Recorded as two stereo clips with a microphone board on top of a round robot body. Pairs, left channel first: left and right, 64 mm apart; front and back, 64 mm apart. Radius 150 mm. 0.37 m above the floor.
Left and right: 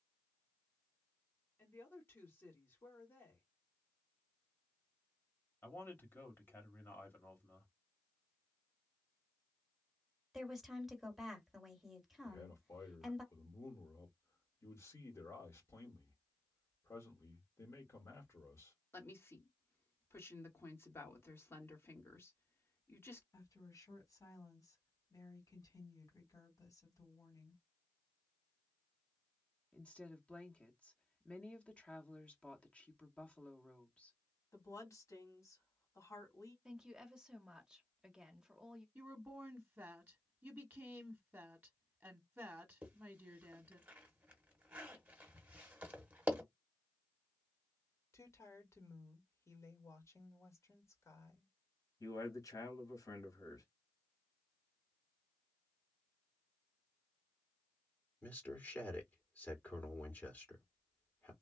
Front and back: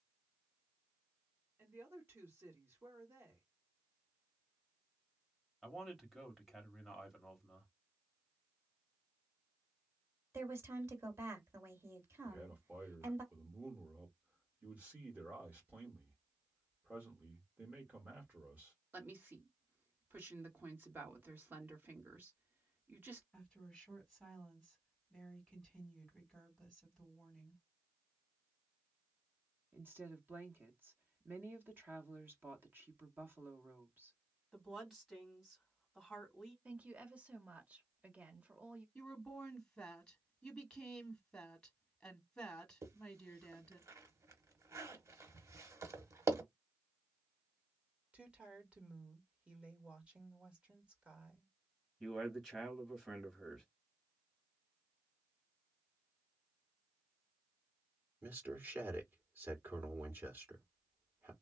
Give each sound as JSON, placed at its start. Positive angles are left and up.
{"t": 1.6, "sound": "a woman speaking", "azimuth_deg": 135, "distance_m": 1.7}
{"t": 5.6, "sound": "a man speaking", "azimuth_deg": 95, "distance_m": 1.6}
{"t": 10.3, "sound": "a woman speaking", "azimuth_deg": -175, "distance_m": 1.7}
{"t": 12.2, "sound": "a man speaking", "azimuth_deg": 120, "distance_m": 1.6}
{"t": 18.9, "sound": "a woman speaking", "azimuth_deg": 130, "distance_m": 1.7}
{"t": 23.3, "sound": "a woman speaking", "azimuth_deg": 100, "distance_m": 2.5}
{"t": 29.7, "sound": "a woman speaking", "azimuth_deg": 150, "distance_m": 1.3}
{"t": 34.5, "sound": "a woman speaking", "azimuth_deg": 100, "distance_m": 2.0}
{"t": 36.6, "sound": "a woman speaking", "azimuth_deg": -155, "distance_m": 1.1}
{"t": 39.0, "sound": "a woman speaking", "azimuth_deg": -65, "distance_m": 1.0}
{"t": 42.8, "sound": "a zipper", "azimuth_deg": -155, "distance_m": 1.3}
{"t": 48.1, "sound": "a woman speaking", "azimuth_deg": 115, "distance_m": 1.7}
{"t": 52.0, "sound": "a man speaking", "azimuth_deg": 100, "distance_m": 2.0}
{"t": 58.2, "sound": "a man speaking", "azimuth_deg": 140, "distance_m": 1.9}